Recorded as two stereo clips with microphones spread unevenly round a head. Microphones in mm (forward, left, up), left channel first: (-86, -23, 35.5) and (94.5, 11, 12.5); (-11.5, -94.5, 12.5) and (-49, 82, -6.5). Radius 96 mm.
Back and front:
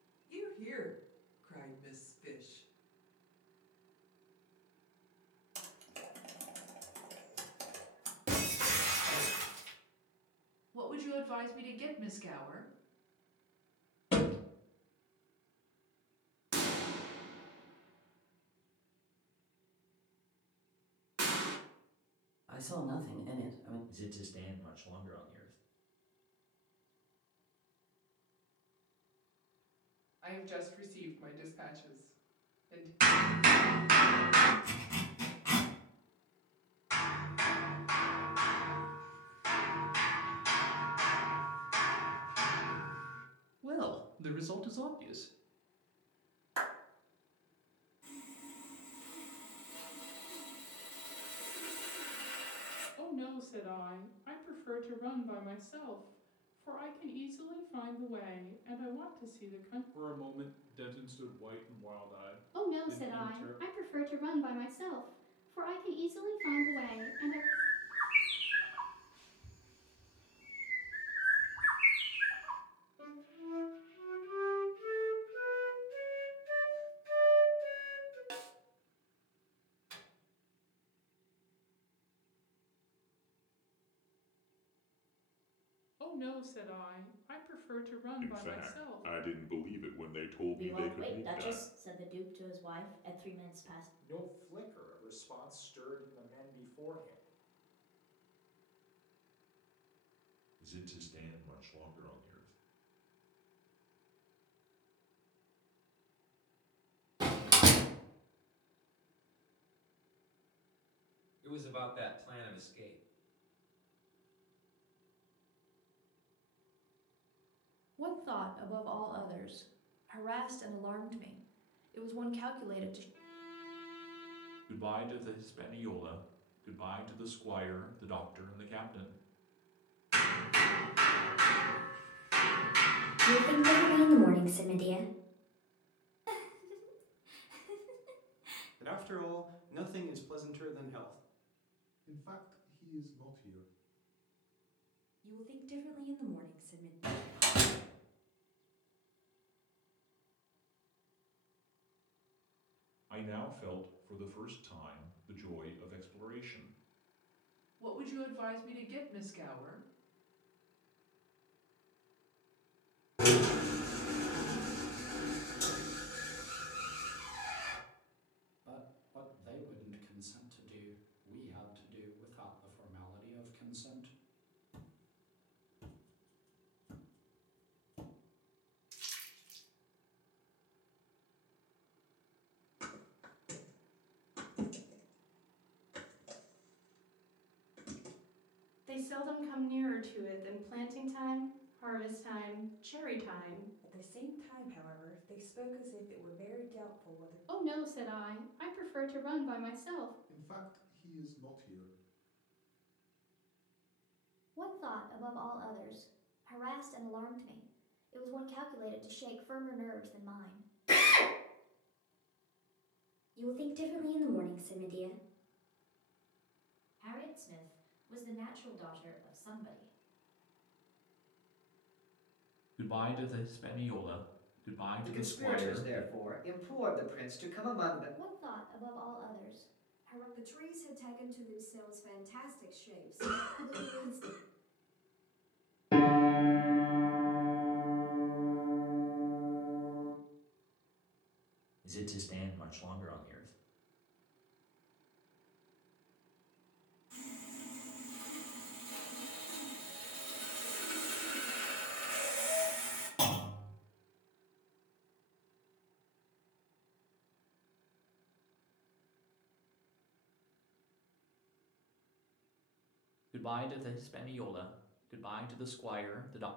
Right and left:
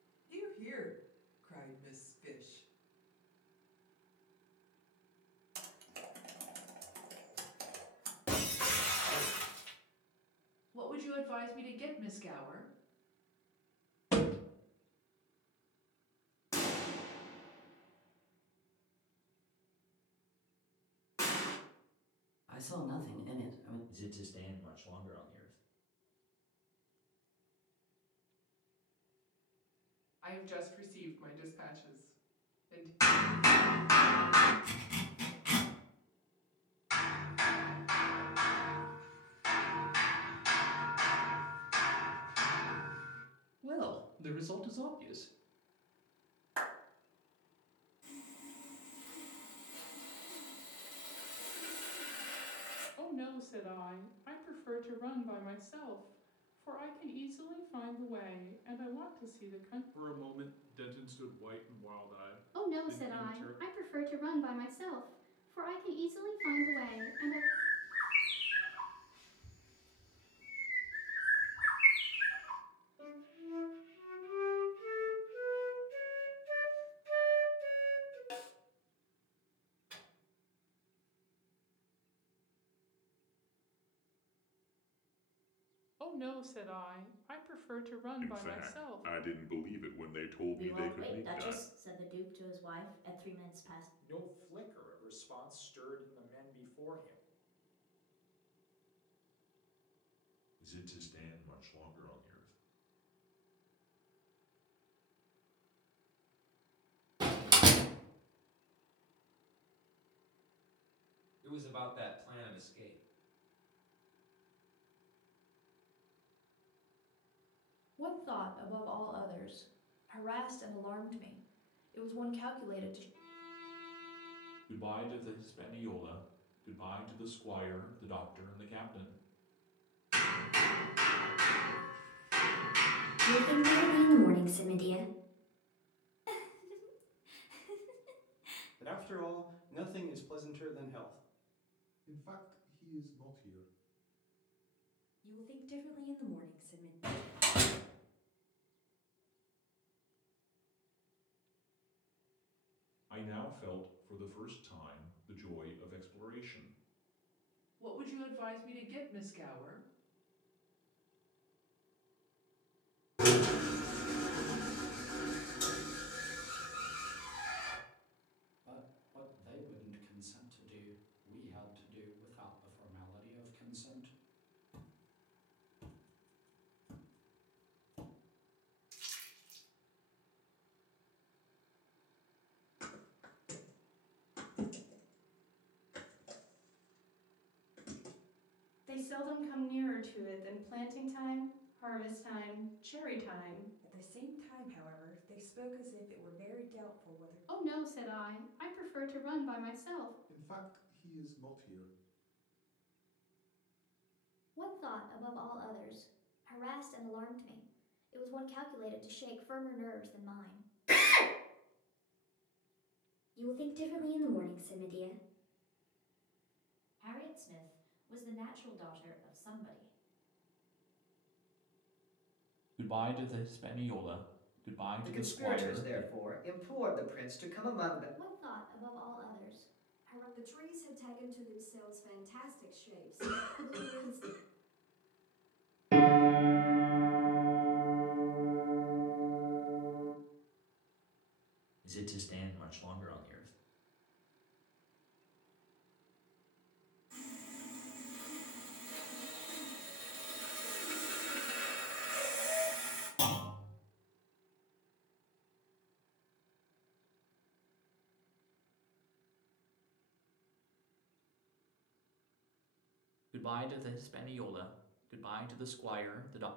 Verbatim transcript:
"Hear, hear!" cried Miss Fish. What would you advise me to get, Miss Gower? I saw nothing in it. I mean, is it to stand much longer on the earth? I have just received my dispatches. And well, the result is obvious. "Oh no," said I, "I prefer to run by myself, for I can easily find the way, and I want to see the country." For a moment, Denton stood white and wild-eyed. "Oh no," then said I, ter- "I prefer to run by myself, for I can easily find the way, and I..." "Oh no," said I, "I prefer to run In by fact, myself." I didn't believe it when they told me they could wait, make Duchess, that. said the Duke to his wife at three minutes past. No flicker of response stirred in the men before him. Is it to stand much longer on the earth? It was about that plan of escape. One thought, above all others, harassed and alarmed me. It was one calculated to... Goodbye to the Hispaniola. Goodbye to the squire, the doctor, and the captain. Do you think they'll be in the morning, said Medea? But after all, nothing is pleasanter than health. In fact, he is not here. You will think differently in the morning, said Medea. I now felt, for the first time, the joy of exploration. What would you advise me to get, Miss Gower? But what they wouldn't consent to do, we had to do without the formality of consent. They seldom come nearer to it than planting time, harvest time, cherry time. At the same time, however, they spoke as if it were very doubtful whether... Oh no, said I. I prefer to run by myself. In fact, he is not here. One thought, above all others, harassed and alarmed me. It was one calculated to shake firmer nerves than mine. You will think differently in the morning, said Medea. Harriet Smith was the natural daughter of somebody. Goodbye to the Hispaniola. Goodbye to the, the conspirators, squire. Therefore, implored the prince to come among them. One thought above all others. The trees had taken to themselves fantastic shapes. Is it to stand much longer on the earth? Goodbye to the Hispaniola. Goodbye to the squire, the doctor.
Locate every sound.
0.3 s a woman speaking: 130° right, 1.0 m
5.5 s typing on a keyboard: 65° left, 0.6 m
8.3 s breaking glass: 15° right, 1.0 m
10.7 s a woman speaking: 10° left, 0.8 m
14.1 s a thud: 135° right, 1.3 m
16.5 s a pop: 10° right, 0.8 m
22.5 s a man speaking: 65° right, 1.9 m
23.9 s a man speaking: 5° left, 1.0 m
30.2 s a woman speaking: 60° right, 1.7 m
33.0 s hammering: 20° right, 0.5 m
34.6 s a zipper: 100° right, 1.2 m
36.9 s hammering: 100° right, 1.6 m
43.6 s a woman speaking: 50° left, 0.5 m
46.6 s a clap: 20° left, 1.9 m
48.0 s sawing: 95° right, 1.3 m
53.0 s a woman speaking: 120° right, 1.3 m
59.9 s a man speaking: 80° left, 0.9 m
62.5 s a woman speaking: 70° left, 0.8 m
66.4 s a bird: 85° right, 1.7 m
73.0 s a flute: 45° left, 1.8 m
78.3 s a snare drum: 25° right, 0.5 m
79.9 s a microwave: 15° left, 1.6 m
86.0 s a woman speaking: 165° right, 0.5 m
88.2 s a man speaking: 110° right, 0.6 m
90.6 s a woman speaking: 70° left, 1.0 m
94.0 s a man speaking: 95° right, 1.0 m
100.6 s a man speaking: 50° right, 0.7 m
107.2 s a door slam: 65° left, 0.6 m
111.4 s a man speaking: 30° left, 1.8 m
118.0 s a woman speaking: 30° right, 0.7 m
123.1 s a violin: 70° right, 1.7 m
124.7 s a man speaking: 10° right, 0.8 m
130.1 s hammering: 50° left, 1.1 m
133.2 s a woman speaking: 80° right, 1.6 m
136.3 s a giggle: 55° right, 0.6 m
138.8 s a man speaking: 5° right, 1.0 m
142.1 s a man speaking: 40° left, 2.0 m
145.2 s a woman speaking: 35° right, 0.8 m
147.0 s a door slam: 20° left, 1.1 m
153.1 s a man speaking: 30° right, 0.9 m
157.8 s a woman speaking: 50° left, 0.9 m
163.2 s a drill: 95° right, 1.7 m
168.7 s a man speaking: 45° left, 1.4 m
174.7 s footsteps: 20° left, 1.7 m; by 178.1 s 130° right, 2 m
178.9 s a splash: 55° left, 0.8 m
182.8 s a thud: 50° right, 1.4 m
188.9 s a woman speaking: 35° right, 1.3 m
193.8 s a woman speaking: 95° left, 0.9 m
197.5 s a woman speaking: 55° right, 1.0 m
200.3 s a man speaking: 125° right, 1.3 m
204.6 s a woman speaking: 65° right, 0.8 m
210.9 s a drill: 110° right, 1.5 m
213.4 s a woman speaking: 40° right, 1.3 m
217.0 s a woman speaking: 25° left, 2.0 m
222.8 s a man speaking: 170° left, 0.5 m
225.0 s a man speaking: 115° right, 1.3 m
228.2 s a woman speaking: 65° left, 1.2 m
230.3 s a woman speaking: 45° left, 1.9 m
233.2 s a cough: 15° left, 1.3 m
235.9 s a piano: 145° left, 0.6 m
241.8 s a man speaking: 90° right, 1.0 m
247.1 s sawing: 35° left, 2.0 m
253.2 s a clunk: 80° right, 0.9 m
263.3 s a man speaking: 105° left, 0.6 m